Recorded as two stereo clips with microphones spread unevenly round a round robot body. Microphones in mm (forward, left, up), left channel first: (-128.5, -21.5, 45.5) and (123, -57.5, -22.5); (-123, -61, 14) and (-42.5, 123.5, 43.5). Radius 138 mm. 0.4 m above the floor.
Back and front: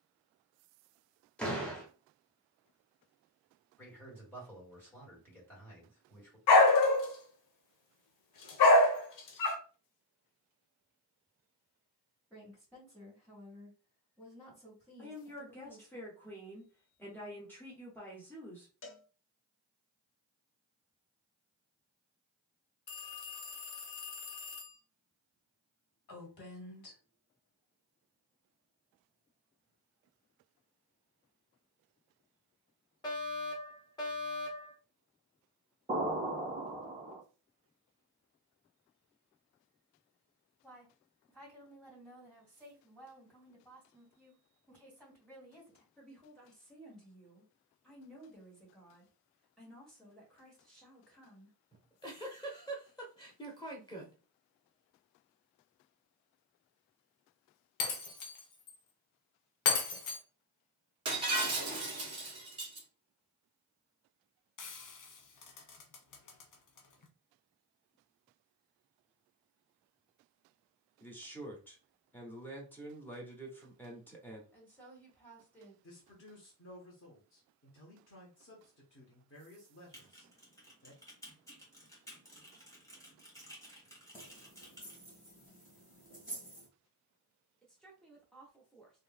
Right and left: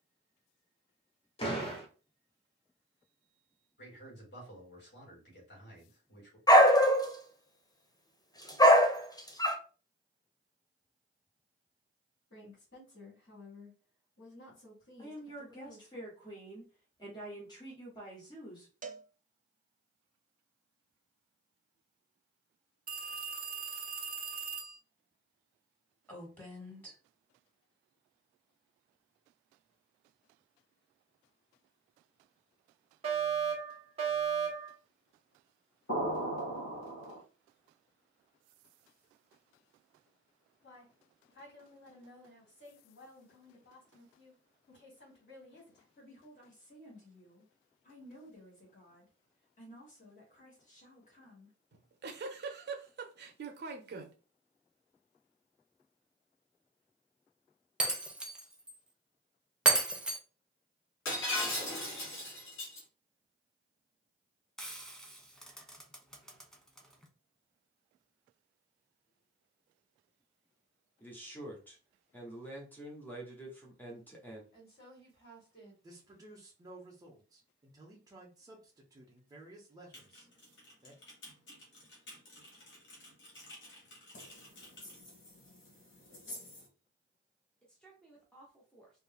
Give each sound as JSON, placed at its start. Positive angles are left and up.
{"t": 1.4, "sound": "a door slam", "azimuth_deg": -85, "distance_m": 1.0}
{"t": 3.8, "sound": "a man speaking", "azimuth_deg": -100, "distance_m": 2.5}
{"t": 6.5, "sound": "a dog barking", "azimuth_deg": 175, "distance_m": 0.8}
{"t": 12.3, "sound": "a woman speaking", "azimuth_deg": -90, "distance_m": 2.0}
{"t": 15.0, "sound": "a woman speaking", "azimuth_deg": -85, "distance_m": 1.1}
{"t": 18.8, "sound": "a cowbell", "azimuth_deg": 120, "distance_m": 0.6}
{"t": 22.9, "sound": "a phone ringing", "azimuth_deg": 115, "distance_m": 0.9}
{"t": 26.1, "sound": "a woman speaking", "azimuth_deg": 170, "distance_m": 2.5}
{"t": 33.0, "sound": "a fire alarm", "azimuth_deg": 85, "distance_m": 1.8}
{"t": 35.9, "sound": "an explosion", "azimuth_deg": -80, "distance_m": 1.4}
{"t": 40.6, "sound": "a woman speaking", "azimuth_deg": -100, "distance_m": 2.5}
{"t": 46.0, "sound": "a woman speaking", "azimuth_deg": -90, "distance_m": 1.9}
{"t": 51.7, "sound": "a giggle", "azimuth_deg": 90, "distance_m": 0.8}
{"t": 57.8, "sound": "breaking glass", "azimuth_deg": 155, "distance_m": 1.0}
{"t": 61.0, "sound": "breaking glass", "azimuth_deg": -80, "distance_m": 1.6}
{"t": 64.6, "sound": "frying", "azimuth_deg": 160, "distance_m": 0.9}
{"t": 71.0, "sound": "a man speaking", "azimuth_deg": -75, "distance_m": 0.9}
{"t": 74.5, "sound": "a woman speaking", "azimuth_deg": -95, "distance_m": 2.5}
{"t": 75.8, "sound": "a man speaking", "azimuth_deg": 140, "distance_m": 1.0}
{"t": 79.9, "sound": "typing on a keyboard", "azimuth_deg": -105, "distance_m": 1.6}
{"t": 84.1, "sound": "keys jangling", "azimuth_deg": -125, "distance_m": 1.9}
{"t": 87.6, "sound": "a woman speaking", "azimuth_deg": -60, "distance_m": 0.8}